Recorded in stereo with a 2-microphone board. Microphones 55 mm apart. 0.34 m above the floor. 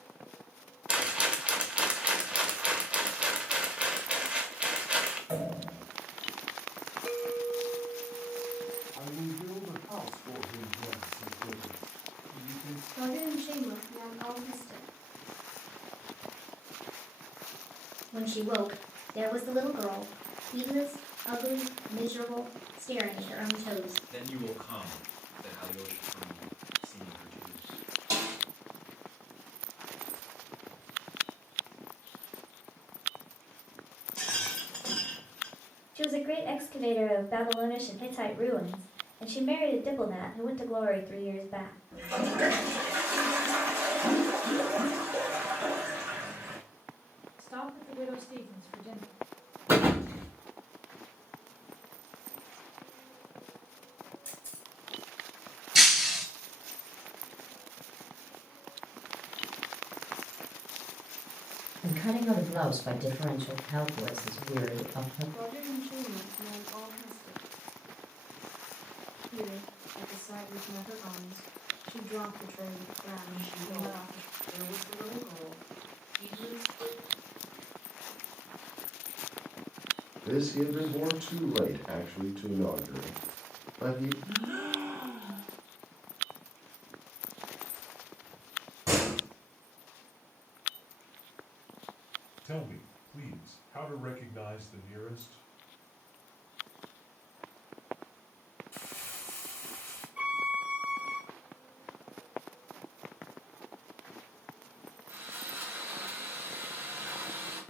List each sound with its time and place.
0.9 s a rattle: 20° right (ahead or behind), 0.6 m
5.3 s a pop: 65° right (ahead or behind), 2.5 m
7.0 s a clink: 15° right (ahead or behind), 0.7 m
8.9 s a man speaking: 60° right (ahead or behind), 2.5 m
13.0 s a woman speaking: 55° right (ahead or behind), 2 m
18.1 s a woman speaking: 65° right (ahead or behind), 3 m
24.1 s a man speaking: 10° left (ahead or behind), 2.0 m
28.1 s a snare drum: 90° right, 2.5 m
34.2 s a rattle: 15° left (ahead or behind), 1.3 m
36.0 s a woman speaking: 25° left (ahead or behind), 0.9 m
41.9 s a toilet flushing: 70° right (ahead or behind), 3 m
47.4 s a woman speaking: 35° right (ahead or behind), 1.7 m
49.7 s a thud: 60° right (ahead or behind), 2.5 m
54.2 s a camera shutter: 40° left (ahead or behind), 1.1 m
55.8 s breaking glass: 10° right (ahead or behind), 0.7 m
61.8 s a woman speaking: 30° right (ahead or behind), 1.7 m
65.3 s a woman speaking: 25° right (ahead or behind), 0.9 m
69.3 s a woman speaking: 35° left (ahead or behind), 1.3 m
73.2 s a woman speaking: 45° left (ahead or behind), 2.0 m
76.8 s a cowbell: 35° right (ahead or behind), 0.8 m
80.2 s a man speaking: 15° right (ahead or behind), 1.0 m
84.2 s a gasp: 55° right (ahead or behind), 1.2 m
88.9 s a door slam: 70° right (ahead or behind), 1.7 m
92.4 s a man speaking: 40° left (ahead or behind), 1.0 m
98.7 s crumpling: 45° left (ahead or behind), 1.7 m
100.2 s a violin: 25° right (ahead or behind), 0.5 m
105.1 s sawing: 55° right (ahead or behind), 2.5 m